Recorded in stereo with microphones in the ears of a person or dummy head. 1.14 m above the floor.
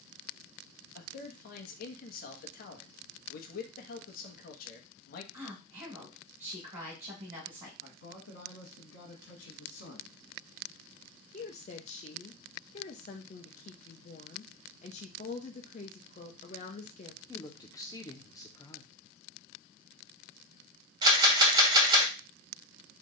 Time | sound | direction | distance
0.9 | a man speaking | 55° left (ahead or behind) | 1.1 m
5.3 | a woman speaking | 30° right (ahead or behind) | 1.5 m
7.8 | a man speaking | 75° left (ahead or behind) | 1.4 m
11.3 | a woman speaking | 40° left (ahead or behind) | 0.5 m
17.3 | a woman speaking | 20° left (ahead or behind) | 0.7 m
21.0 | a camera shutter | 25° right (ahead or behind) | 1.7 m